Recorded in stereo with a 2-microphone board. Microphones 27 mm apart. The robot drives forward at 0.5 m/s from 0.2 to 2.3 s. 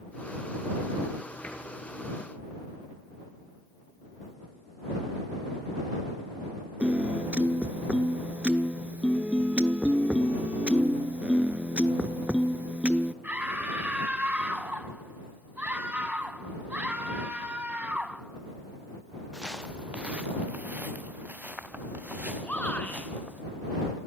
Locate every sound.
1.4 s a cupboard door: 45° left (ahead or behind), 4 m
6.8 s a piano: 60° right (ahead or behind), 0.7 m
13.2 s a scream: 60° right (ahead or behind), 1.9 m
19.3 s footsteps: 20° right (ahead or behind), 1.7 m; by 23.4 s 55° right (ahead or behind), 3 m
22.4 s a shout: 70° left (ahead or behind), 3.5 m